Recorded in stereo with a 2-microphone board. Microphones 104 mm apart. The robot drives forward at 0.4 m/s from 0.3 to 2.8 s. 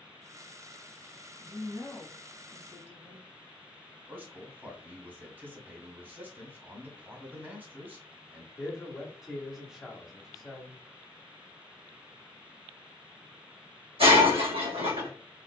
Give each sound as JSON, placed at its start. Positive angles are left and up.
{"t": 1.4, "sound": "a woman speaking", "side_deg": 25, "distance_m": 1.3}
{"t": 4.1, "sound": "a man speaking", "side_deg": -20, "distance_m": 1.5}
{"t": 8.6, "sound": "a man speaking", "side_deg": 0, "distance_m": 1.2}
{"t": 14.0, "sound": "breaking glass", "side_deg": -70, "distance_m": 2.5}